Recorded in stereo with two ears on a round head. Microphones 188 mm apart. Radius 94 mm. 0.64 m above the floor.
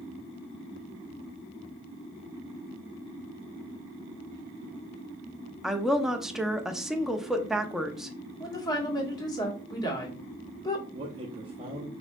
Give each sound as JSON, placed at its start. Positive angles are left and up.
{"t": 5.6, "sound": "a woman speaking", "side_deg": -5, "distance_m": 0.6}
{"t": 8.4, "sound": "a woman speaking", "side_deg": 20, "distance_m": 1.7}
{"t": 10.9, "sound": "a man speaking", "side_deg": -25, "distance_m": 0.7}